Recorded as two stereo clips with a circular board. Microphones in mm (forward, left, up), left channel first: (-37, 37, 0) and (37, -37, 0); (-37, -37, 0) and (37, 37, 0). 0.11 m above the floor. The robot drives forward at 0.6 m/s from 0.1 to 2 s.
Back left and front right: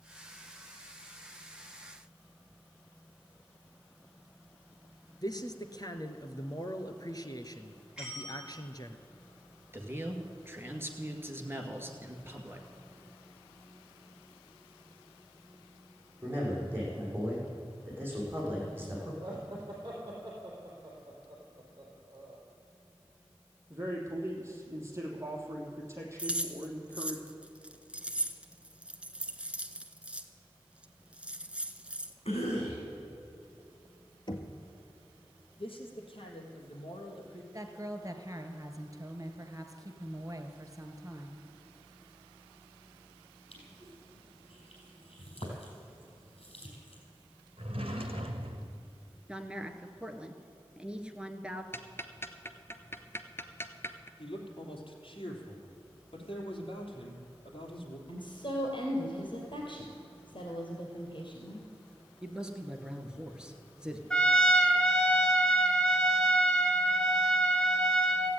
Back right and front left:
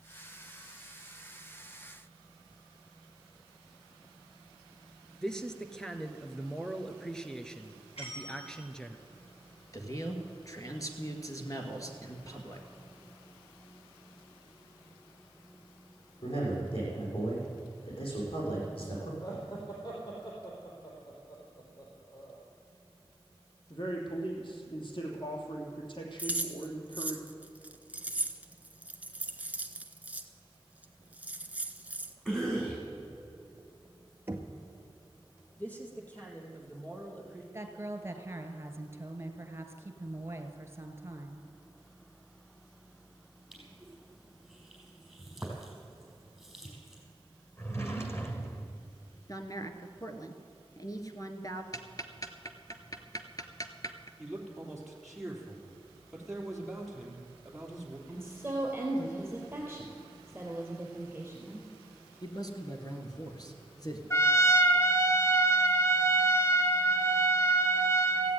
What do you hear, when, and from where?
5.2 s a man speaking: 145° left, 1.3 m
8.0 s a bell: 125° right, 4.5 m
9.7 s a man speaking: 100° right, 2 m
16.2 s a man speaking: 115° right, 6.5 m
19.2 s laughter: 100° right, 4 m
23.7 s a man speaking: 105° right, 3 m
26.2 s keys jangling: 5° left, 0.9 m
32.2 s a cough: 145° left, 7 m
34.3 s knocking: 110° left, 1.8 m
35.6 s a man speaking: 155° left, 3.5 m
37.5 s a woman speaking: 5° right, 1.9 m
43.5 s crushing: 135° left, 4.5 m
47.6 s a drawer: 70° right, 1.9 m
49.3 s a woman speaking: 120° right, 1.4 m
51.7 s ticking: 170° right, 0.9 m
54.2 s a man speaking: 135° left, 3 m
58.1 s a woman speaking: 120° left, 3 m
62.2 s a man speaking: 125° right, 2 m
64.1 s a trumpet: 155° right, 1.4 m